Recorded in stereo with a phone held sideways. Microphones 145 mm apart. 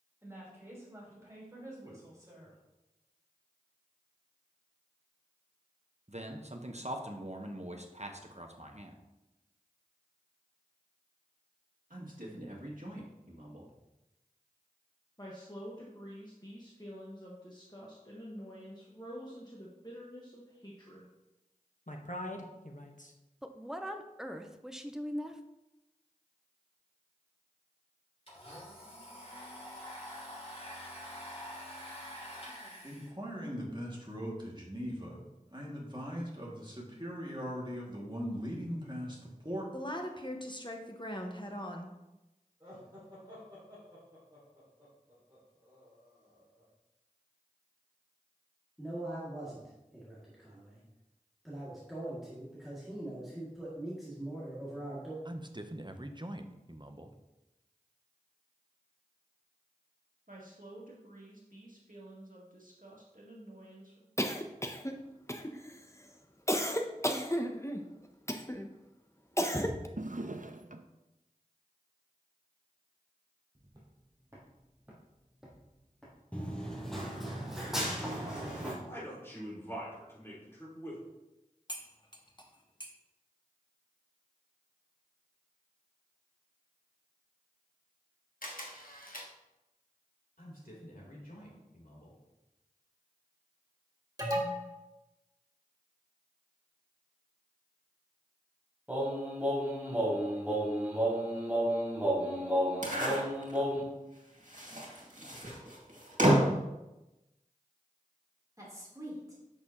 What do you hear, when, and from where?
0.2 s a woman speaking: 15° right (ahead or behind), 3.5 m; by 2.6 s 25° right (ahead or behind), 5 m
6.1 s a man speaking: 50° right (ahead or behind), 1.0 m
11.9 s a man speaking: 70° right (ahead or behind), 2 m
15.2 s a woman speaking: 30° left (ahead or behind), 1.2 m
21.9 s a man speaking: 60° left (ahead or behind), 1.1 m
23.4 s a woman speaking: 5° right (ahead or behind), 0.6 m
28.3 s a blender: 40° left (ahead or behind), 2.5 m
32.8 s a man speaking: 30° right (ahead or behind), 2.0 m
39.7 s a woman speaking: 30° left (ahead or behind), 1.1 m
42.6 s laughter: 25° right (ahead or behind), 4.5 m
48.8 s a man speaking: centre (ahead or behind), 2 m
55.2 s a man speaking: 30° right (ahead or behind), 0.6 m
60.3 s a woman speaking: 70° right (ahead or behind), 1.9 m
64.2 s a cough: 20° left (ahead or behind), 0.5 m
70.0 s a drawer: 65° right (ahead or behind), 0.5 m
73.5 s footsteps: 30° right (ahead or behind), 2.5 m; by 76.2 s 5° left (ahead or behind), 3 m
76.3 s running footsteps: 10° left (ahead or behind), 1.3 m; by 78.7 s 5° right (ahead or behind), 3.5 m
78.8 s a man speaking: 15° left (ahead or behind), 4.5 m
81.7 s cutlery clinking: 30° left (ahead or behind), 0.8 m
88.4 s a camera shutter: 75° left (ahead or behind), 1.3 m
90.4 s a man speaking: 80° left, 3 m
94.2 s an alarm: 25° right (ahead or behind), 1.8 m
98.9 s singing: 10° right (ahead or behind), 2.5 m
102.8 s a zipper: 65° right (ahead or behind), 2 m
108.6 s a woman speaking: 25° right (ahead or behind), 3 m